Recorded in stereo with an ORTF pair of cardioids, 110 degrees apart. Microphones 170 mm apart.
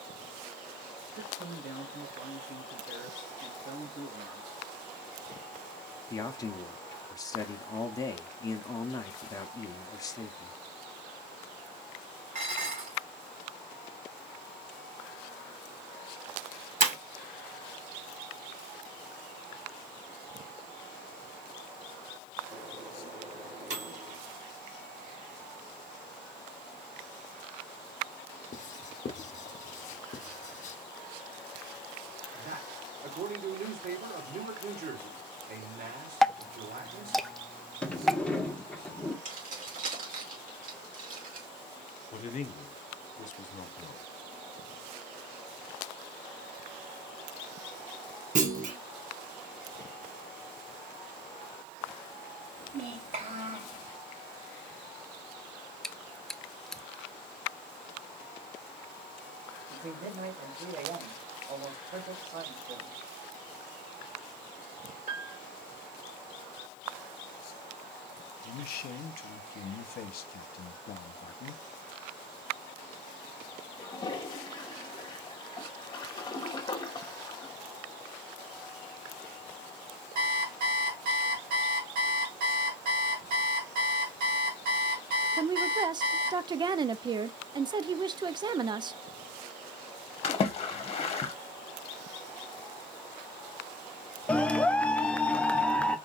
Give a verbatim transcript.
Just coming down from the flying machine to Paris, and fell into his arms. He often worked or studied all day and all night without eating or sleeping. According to a newspaper of Newark, New Jersey, a mass gelatinous. But in England, this was not known. Between midnight and three a m, almost perfect sunshine. I'm ashamed to look you in your face, Captain Baumgarten. When we were dressed, Doctor Gannon appeared and said he wished to examine us.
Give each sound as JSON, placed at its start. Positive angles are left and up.
{"t": 1.1, "sound": "a man speaking", "azimuth_deg": -60, "distance_m": 1.9}
{"t": 6.1, "sound": "a man speaking", "azimuth_deg": 20, "distance_m": 0.9}
{"t": 12.3, "sound": "dishes clattering", "azimuth_deg": -50, "distance_m": 3.5}
{"t": 16.8, "sound": "breaking glass", "azimuth_deg": -45, "distance_m": 3.5}
{"t": 22.5, "sound": "a microwave", "azimuth_deg": -45, "distance_m": 2.5}
{"t": 28.5, "sound": "writing", "azimuth_deg": 45, "distance_m": 1.0}
{"t": 32.3, "sound": "a man speaking", "azimuth_deg": -55, "distance_m": 3.5}
{"t": 36.2, "sound": "dripping", "azimuth_deg": 0, "distance_m": 0.6}
{"t": 37.8, "sound": "a sliding door", "azimuth_deg": 5, "distance_m": 1.5}
{"t": 39.2, "sound": "keys jangling", "azimuth_deg": -50, "distance_m": 2.5}
{"t": 42.1, "sound": "a man speaking", "azimuth_deg": 45, "distance_m": 1.3}
{"t": 48.4, "sound": "a clunk", "azimuth_deg": -50, "distance_m": 1.8}
{"t": 52.6, "sound": "a child speaking", "azimuth_deg": -55, "distance_m": 3.0}
{"t": 55.8, "sound": "chewing", "azimuth_deg": 5, "distance_m": 0.5}
{"t": 59.7, "sound": "a man speaking", "azimuth_deg": -55, "distance_m": 3.5}
{"t": 65.1, "sound": "a piano", "azimuth_deg": -50, "distance_m": 2.5}
{"t": 68.4, "sound": "a man speaking", "azimuth_deg": 70, "distance_m": 1.0}
{"t": 73.8, "sound": "a toilet flushing", "azimuth_deg": 25, "distance_m": 1.7}
{"t": 80.2, "sound": "an alarm clock", "azimuth_deg": -65, "distance_m": 3.0}
{"t": 85.4, "sound": "a woman speaking", "azimuth_deg": -25, "distance_m": 0.6}
{"t": 90.2, "sound": "a splash", "azimuth_deg": 35, "distance_m": 1.5}
{"t": 94.3, "sound": "a clap", "azimuth_deg": 10, "distance_m": 0.7}